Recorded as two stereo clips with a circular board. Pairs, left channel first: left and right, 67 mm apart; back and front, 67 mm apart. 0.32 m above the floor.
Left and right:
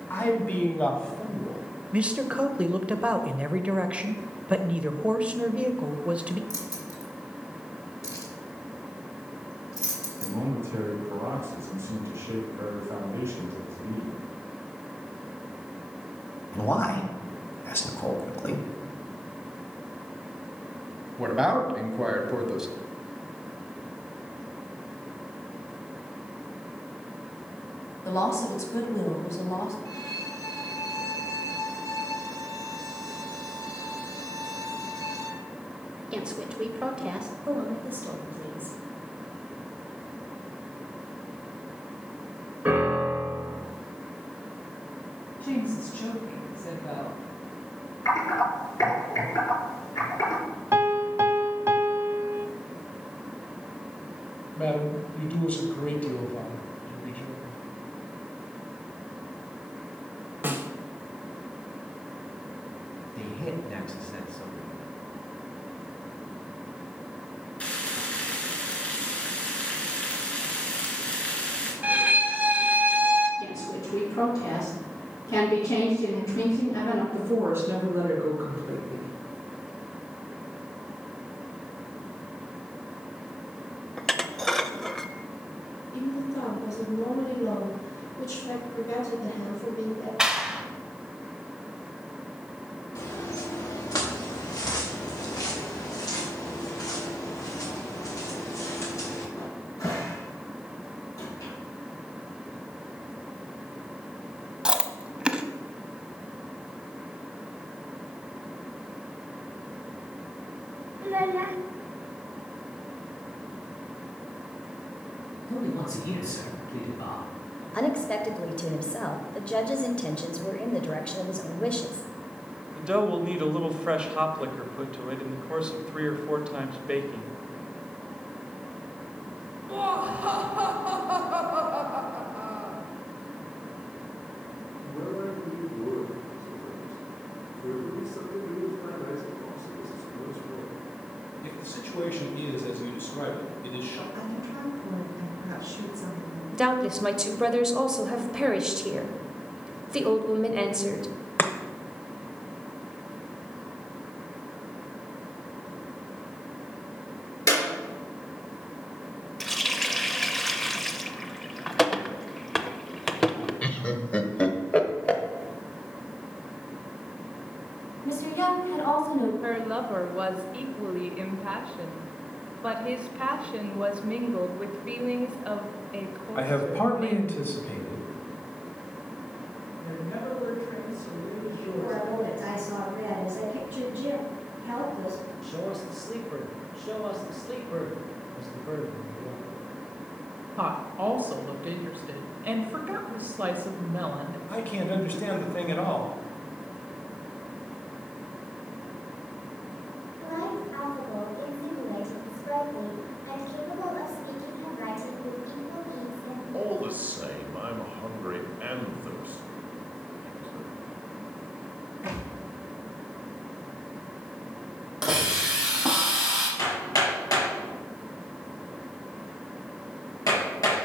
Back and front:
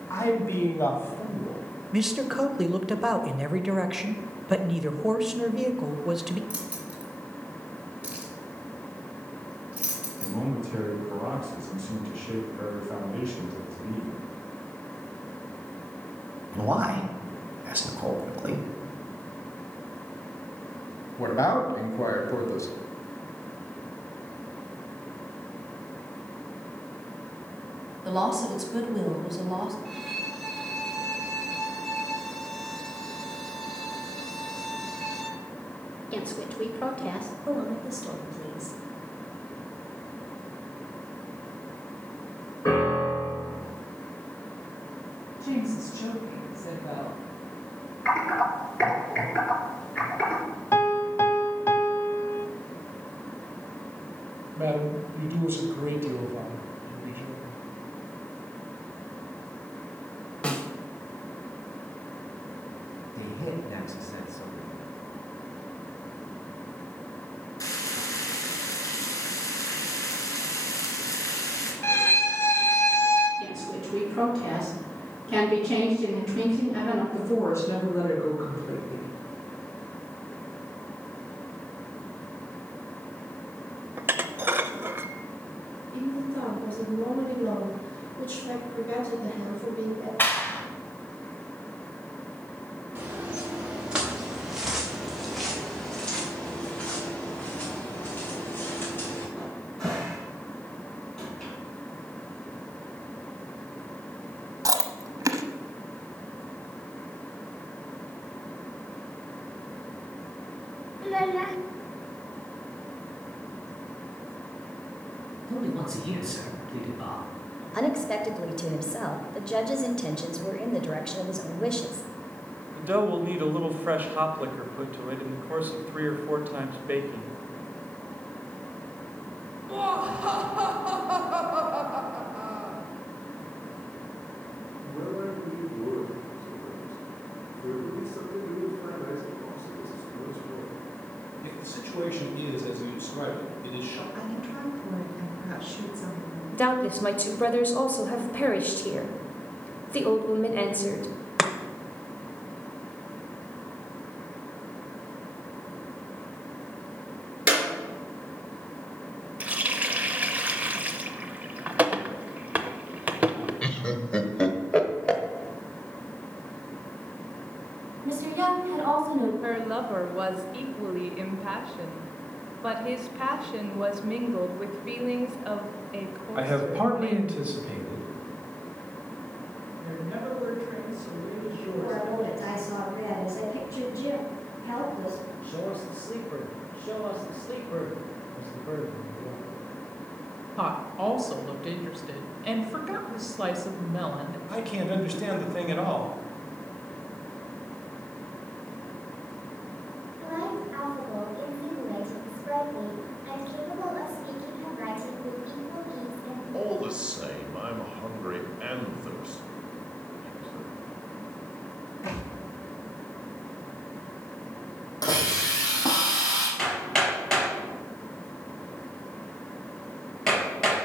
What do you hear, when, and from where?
0.1 s a man speaking: 140° left, 2.5 m; by 1.6 s 145° right, 1.2 m
1.9 s a man speaking: 75° right, 0.9 m
6.5 s keys jangling: 65° left, 2 m
10.2 s a man speaking: 95° right, 2.0 m
16.5 s a man speaking: 55° left, 1.6 m
21.2 s a man speaking: 170° right, 1.6 m
28.1 s a woman speaking: 85° left, 2.5 m
29.9 s a violin: 90° left, 1.6 m
36.1 s a woman speaking: 145° right, 0.9 m
37.4 s a woman speaking: 75° right, 1.4 m
42.6 s a piano: 150° right, 4.5 m
45.4 s a woman speaking: 145° left, 1.9 m
48.0 s typing on a keyboard: 110° left, 5.5 m
50.7 s a piano: 135° right, 0.5 m
54.6 s a man speaking: 35° left, 2 m
60.4 s a snare drum: 120° right, 1.0 m
63.1 s a man speaking: 160° left, 1.7 m
67.6 s frying: 160° left, 2 m
71.8 s a violin: 150° right, 1.5 m
73.4 s a woman speaking: 95° left, 5 m
77.1 s a woman speaking: 140° right, 4.5 m
84.0 s dishes clattering: 10° left, 0.6 m
85.9 s a woman speaking: 120° left, 4 m
90.2 s a clap: 165° right, 1.2 m
93.0 s footsteps: 60° left, 3 m; by 99.3 s 125° left, 4.5 m
99.4 s a cupboard door: 100° left, 3.5 m
104.7 s chewing: 15° right, 0.8 m
111.0 s a child speaking: 100° right, 0.7 m
115.5 s a man speaking: 100° left, 4.5 m
117.7 s a woman speaking: 125° left, 0.9 m
122.8 s a man speaking: 30° right, 1.1 m
129.7 s laughter: 55° right, 1.3 m
134.8 s a man speaking: 125° left, 4.5 m
141.4 s a man speaking: 135° left, 1.9 m
144.1 s a woman speaking: 100° right, 4 m
146.5 s a woman speaking: 160° right, 1.1 m
151.4 s chopping: 80° left, 0.7 m
157.5 s a clap: 65° left, 3.5 m
159.4 s a running tap: 5° left, 0.6 m
163.6 s laughter: 130° left, 1.2 m
168.0 s a woman speaking: 50° left, 2.5 m
169.4 s a woman speaking: 60° right, 0.9 m
176.3 s a man speaking: 55° left, 1.7 m
179.8 s a woman speaking: 75° left, 5 m
181.8 s a woman speaking: 160° right, 5 m
185.4 s a man speaking: 175° left, 1.5 m
190.6 s a woman speaking: 95° right, 1.1 m
194.5 s a man speaking: 105° left, 1.8 m
200.2 s a woman speaking: 60° left, 5 m
206.5 s a man speaking: 60° right, 1.3 m
212.0 s a thud: 150° right, 5 m
215.0 s a hiss: 170° right, 3 m
216.6 s hammering: 95° left, 5 m